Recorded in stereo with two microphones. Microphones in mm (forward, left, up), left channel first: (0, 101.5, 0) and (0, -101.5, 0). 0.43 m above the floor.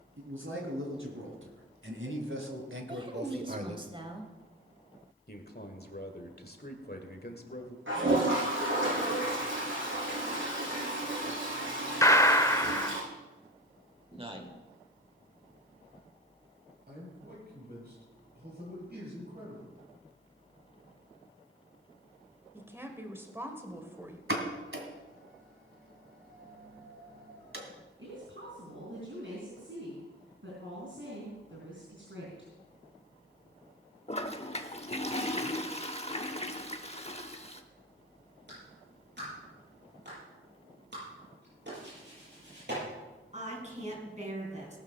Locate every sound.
0.2 s a man speaking: 75° right (ahead or behind), 4.5 m; by 3.9 s 25° right (ahead or behind), 1.0 m
2.9 s a woman speaking: 25° right (ahead or behind), 1.9 m
5.3 s a man speaking: 50° left (ahead or behind), 1.6 m
7.9 s a toilet flushing: 70° right (ahead or behind), 5.5 m
12.0 s a gunshot: 15° left (ahead or behind), 0.7 m
14.1 s a man speaking: 25° right (ahead or behind), 1.4 m
16.9 s a man speaking: 50° right (ahead or behind), 8 m
22.5 s a woman speaking: 10° right (ahead or behind), 1.9 m
24.3 s a pop: 75° right (ahead or behind), 2 m
28.0 s a woman speaking: 65° right (ahead or behind), 4.5 m
34.1 s a toilet flushing: 30° left (ahead or behind), 0.9 m
38.5 s a clap: 55° right (ahead or behind), 7.5 m
43.3 s a woman speaking: 35° right (ahead or behind), 4 m